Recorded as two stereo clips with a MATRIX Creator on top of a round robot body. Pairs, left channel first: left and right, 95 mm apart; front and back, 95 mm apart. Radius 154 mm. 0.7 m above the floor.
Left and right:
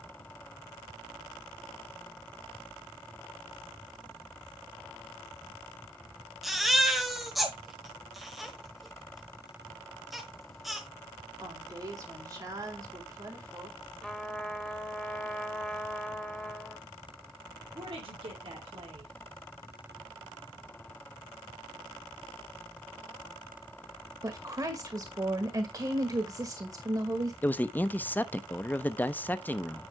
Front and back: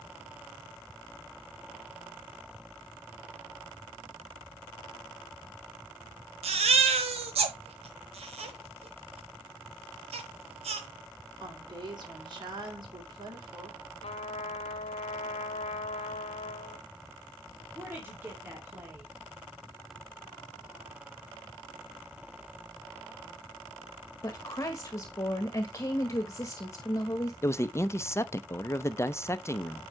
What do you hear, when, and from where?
6.4 s a baby crying: straight behind, 1.1 m
11.4 s a woman speaking: 140° right, 4 m
14.0 s a trumpet: 5° left, 0.9 m
17.7 s a woman speaking: 110° right, 3 m
24.2 s a woman speaking: 50° right, 1.5 m
27.4 s a man speaking: 35° left, 0.9 m